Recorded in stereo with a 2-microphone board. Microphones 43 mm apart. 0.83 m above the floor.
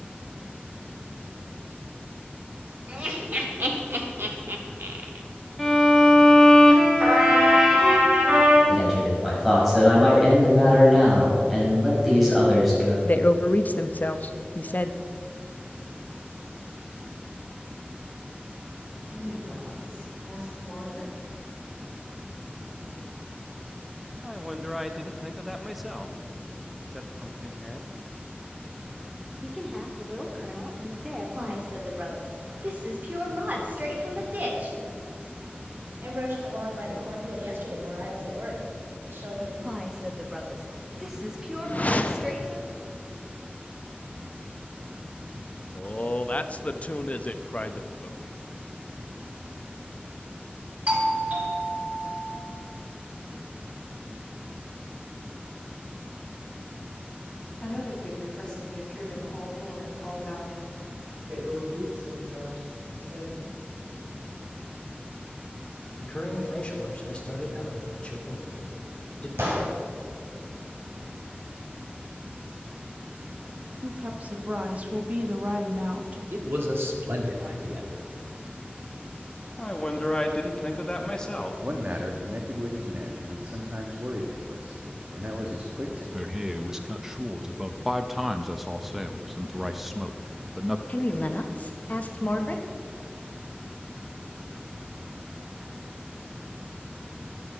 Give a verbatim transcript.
My thoughts that I might end the matter now and let these others go. They overreached themselves, he said. I wonder I didn't think of that myself. Said the pumpkin head. You can have the little kernel and the fair flies, said the rose. This is pure mud, straight from the ditch. I broached the ball by the cornfield yesterday where I was at work. Show the fly, said the rose. This is pure mud, straight from the Oh, that's the tune, is it? Cried the rose. Another figure presently appeared in the hall door and called out, "They overreached themselves." Occurring with my shores, I started out with the children. Two cups of rice will be the right amount. It was a splendid idea. I wonder I didn't think of that myself. One matter connected with his men he sometimes worried was, and that was his quick. Her hair was cut short above five times I saw sails and thrice smoke, but nothing. Henry Lennox? Asked Margaret.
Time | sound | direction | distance
2.9 | laughter | 40° right (ahead or behind) | 3.5 m
5.6 | a violin | 5° left (ahead or behind) | 1.7 m
7.0 | a trumpet | 75° right (ahead or behind) | 5 m
8.7 | a man speaking | 10° right (ahead or behind) | 6 m
13.1 | a woman speaking | 40° left (ahead or behind) | 0.7 m
19.1 | a woman speaking | 5° right (ahead or behind) | 3 m
24.2 | a man speaking | centre (ahead or behind) | 0.7 m
29.4 | a woman speaking | 5° right (ahead or behind) | 1.9 m
31.4 | a woman speaking | 45° right (ahead or behind) | 3 m
36.0 | a woman speaking | 60° right (ahead or behind) | 2.5 m
39.6 | a woman speaking | 15° right (ahead or behind) | 1.4 m
41.6 | a whoosh | 40° left (ahead or behind) | 0.8 m
45.8 | a man speaking | 35° left (ahead or behind) | 0.6 m
50.9 | a doorbell | 40° right (ahead or behind) | 3 m
57.6 | a woman speaking | 15° left (ahead or behind) | 6 m
61.2 | a woman speaking | 50° right (ahead or behind) | 6 m
66.0 | a man speaking | 25° left (ahead or behind) | 2.5 m
69.4 | a gunshot | 80° right | 3 m
73.8 | a woman speaking | 40° right (ahead or behind) | 1.4 m
76.3 | a man speaking | 65° right (ahead or behind) | 2 m
79.6 | a man speaking | 15° left (ahead or behind) | 1.4 m
81.6 | a man speaking | 45° right (ahead or behind) | 1.1 m
86.1 | a man speaking | 15° right (ahead or behind) | 0.9 m
87.8 | a man speaking | 5° right (ahead or behind) | 0.6 m
90.9 | a woman speaking | 40° left (ahead or behind) | 1.2 m